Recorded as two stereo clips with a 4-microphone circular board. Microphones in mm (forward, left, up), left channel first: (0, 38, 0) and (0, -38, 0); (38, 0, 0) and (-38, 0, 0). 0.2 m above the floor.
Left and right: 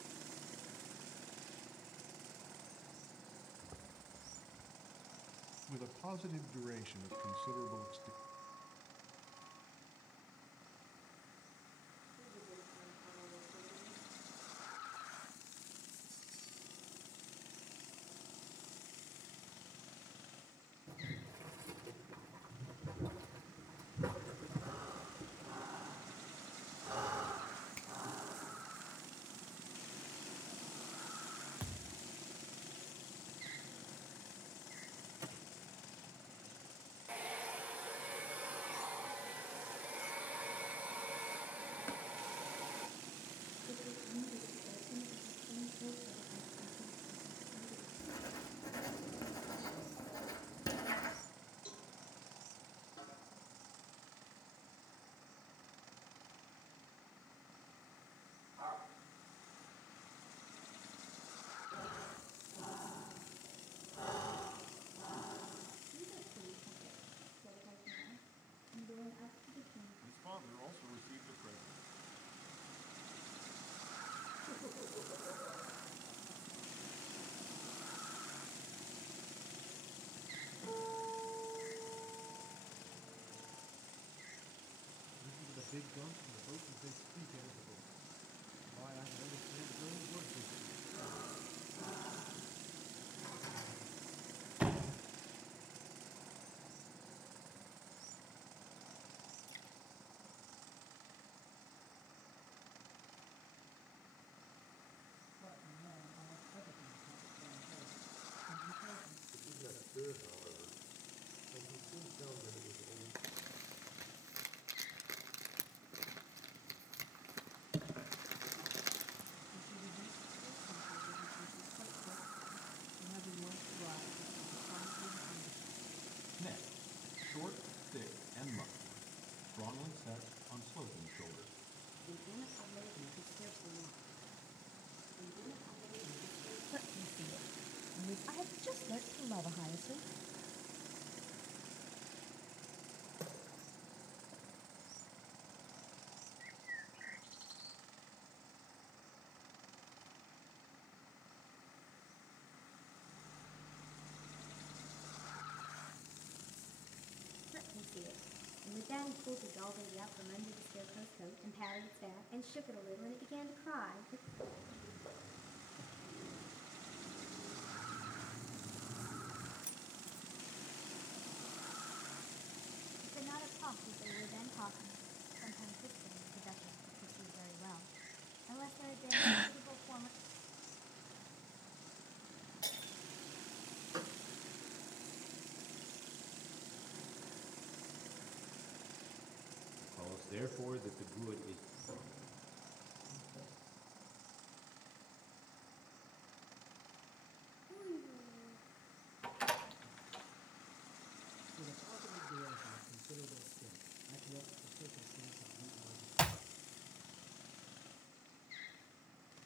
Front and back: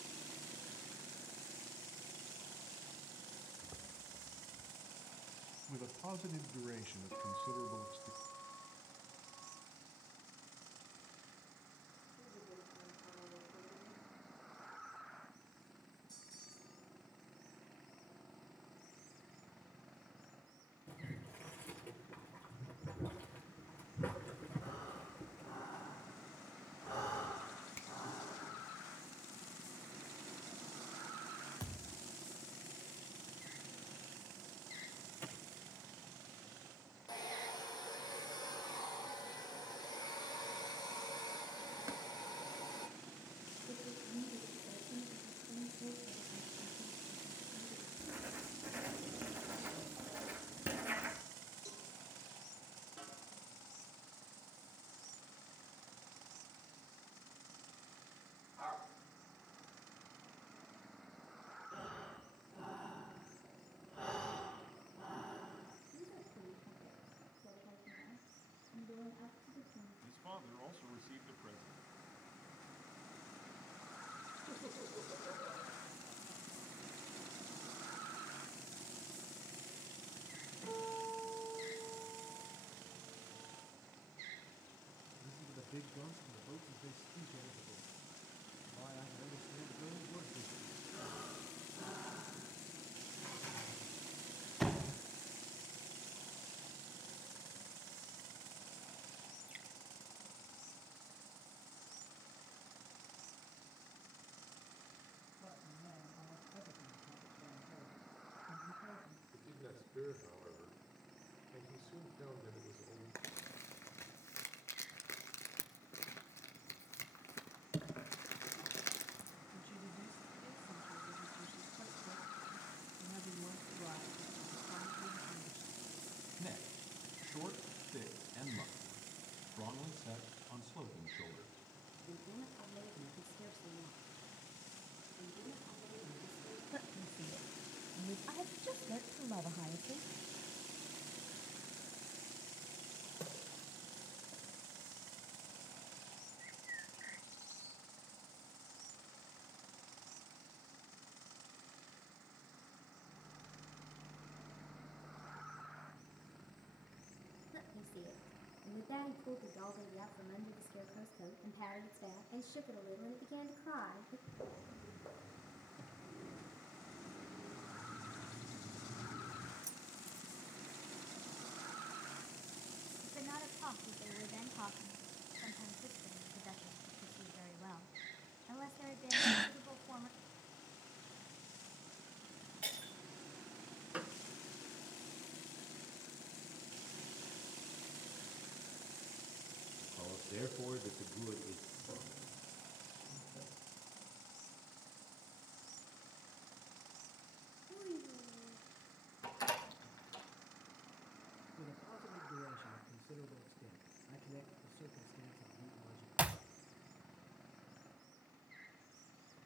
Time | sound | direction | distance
3.6 | footsteps | 120° right | 1.9 m
5.7 | a man speaking | 155° right | 1.0 m
7.1 | a guitar | 65° right | 3.5 m
12.2 | a woman speaking | 25° right | 8.5 m
16.1 | a bell | 5° left | 9 m
20.9 | boiling | 60° right | 3.5 m
24.6 | breathing | 40° right | 3.5 m
27.8 | a finger snap | 35° left | 0.9 m
31.6 | a thud | 30° right | 3 m
35.2 | a clap | 60° right | 5 m
37.1 | a hair dryer | 20° right | 1.5 m
41.9 | tapping | 140° left | 1.7 m
43.7 | a woman speaking | 25° left | 7 m
48.0 | writing | 115° left | 1.5 m
51.6 | a cowbell | 155° right | 1.3 m
53.0 | a snare drum | 90° left | 7 m
58.6 | a dog barking | 95° right | 5.5 m
61.7 | breathing | 75° left | 3 m
65.9 | a woman speaking | 10° left | 5 m
70.0 | a man speaking | 125° right | 1.3 m
74.5 | laughter | 75° left | 7 m
80.6 | a guitar | 60° left | 5.5 m
85.2 | a man speaking | 30° right | 2.5 m
90.9 | breathing | 75° left | 3 m
93.2 | dishes clattering | 60° left | 6 m
94.6 | a door slam | 80° right | 0.7 m
99.5 | dripping | 105° left | 4 m
105.4 | a man speaking | 70° left | 5 m
109.3 | a man speaking | 85° left | 9.5 m
113.2 | crumpling | 50° right | 1.2 m
119.5 | a woman speaking | 60° right | 3 m
126.4 | a man speaking | 105° left | 1.7 m
132.1 | a woman speaking | 15° left | 3.5 m
135.2 | a woman speaking | 35° right | 8 m
136.7 | a woman speaking | 30° right | 1.0 m
138.3 | a woman speaking | 160° left | 1.0 m
143.2 | a splash | 50° right | 7.5 m
146.4 | a bird | 145° right | 0.8 m
153.1 | a microwave | 80° left | 3.5 m
157.5 | a woman speaking | 20° left | 3.5 m
164.3 | footsteps | 35° left | 1.4 m
165.8 | a sliding door | 85° left | 4.5 m
169.6 | keys jangling | 160° right | 1.2 m
173.0 | a woman speaking | 95° left | 1.5 m
179.1 | a gasp | 80° right | 0.8 m
182.6 | breaking glass | 70° left | 8.5 m
183.9 | a gunshot | 110° right | 0.7 m
189.8 | a man speaking | 30° right | 1.6 m
191.7 | a drawer | 35° left | 9 m
197.7 | a child speaking | 65° left | 3 m
199.2 | a door slam | 15° left | 2.5 m
201.6 | a man speaking | 50° right | 2.5 m
206.2 | a clap | 140° left | 0.9 m